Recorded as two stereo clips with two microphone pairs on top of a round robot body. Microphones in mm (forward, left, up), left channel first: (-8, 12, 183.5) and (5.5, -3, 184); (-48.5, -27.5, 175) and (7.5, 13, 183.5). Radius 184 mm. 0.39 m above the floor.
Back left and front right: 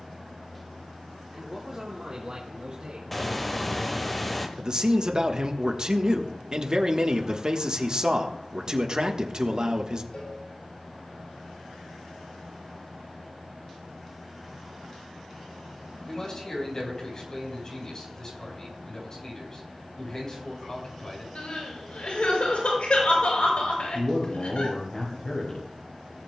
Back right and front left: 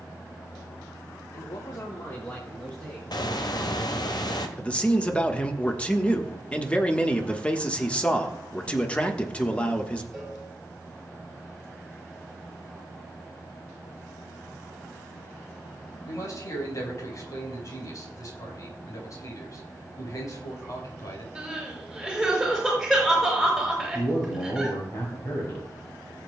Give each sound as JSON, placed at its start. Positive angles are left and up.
{"t": 1.3, "sound": "a man speaking", "azimuth_deg": -135, "distance_m": 1.7}
{"t": 3.1, "sound": "a bird", "azimuth_deg": -150, "distance_m": 1.2}
{"t": 4.6, "sound": "a man speaking", "azimuth_deg": -85, "distance_m": 1.3}
{"t": 10.1, "sound": "a cowbell", "azimuth_deg": 130, "distance_m": 5.0}
{"t": 16.1, "sound": "a man speaking", "azimuth_deg": -175, "distance_m": 5.0}
{"t": 21.4, "sound": "crying", "azimuth_deg": 130, "distance_m": 5.5}
{"t": 23.9, "sound": "a man speaking", "azimuth_deg": 175, "distance_m": 4.0}